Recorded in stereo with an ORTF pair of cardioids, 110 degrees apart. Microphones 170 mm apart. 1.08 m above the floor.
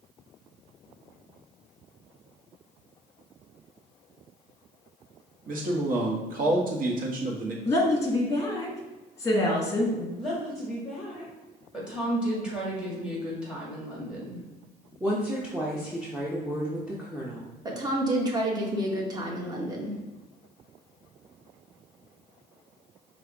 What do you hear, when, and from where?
5.5 s a man speaking: 55° right, 1.3 m
7.7 s a woman speaking: 20° left, 1.4 m
10.2 s a woman speaking: straight ahead, 1.2 m
11.7 s a woman speaking: 5° right, 2 m
15.0 s a woman speaking: 5° right, 0.7 m
17.6 s a woman speaking: 25° right, 1.2 m